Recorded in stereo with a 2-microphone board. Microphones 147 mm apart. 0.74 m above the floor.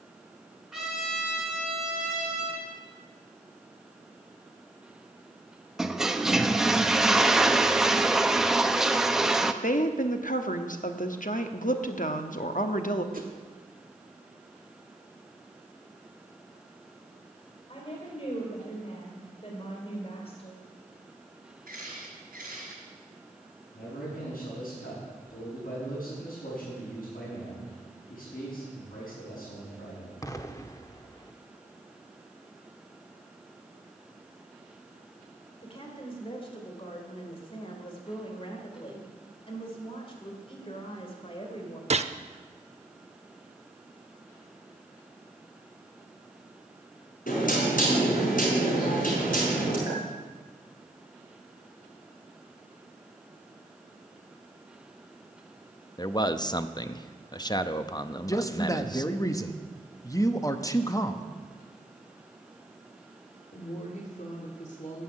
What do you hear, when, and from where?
0.7 s a trumpet: 5° right (ahead or behind), 4.5 m
5.8 s a toilet flushing: 5° right (ahead or behind), 0.6 m
9.6 s a woman speaking: 65° left (ahead or behind), 1.0 m
13.1 s a whoosh: 70° right (ahead or behind), 1.4 m
17.7 s a woman speaking: 40° left (ahead or behind), 2.5 m
21.7 s a camera shutter: 75° right (ahead or behind), 5.5 m
23.7 s a man speaking: 80° left, 6 m
30.2 s an explosion: 20° left (ahead or behind), 0.7 m
35.6 s a woman speaking: 40° left (ahead or behind), 2.5 m
41.9 s a gunshot: 45° right (ahead or behind), 0.5 m
47.3 s knocking: 70° left (ahead or behind), 5 m
49.9 s a clink: 85° left, 5.5 m
56.0 s a man speaking: 30° left (ahead or behind), 0.5 m
58.3 s a man speaking: 25° left (ahead or behind), 0.8 m
63.5 s a woman speaking: 55° left (ahead or behind), 2.5 m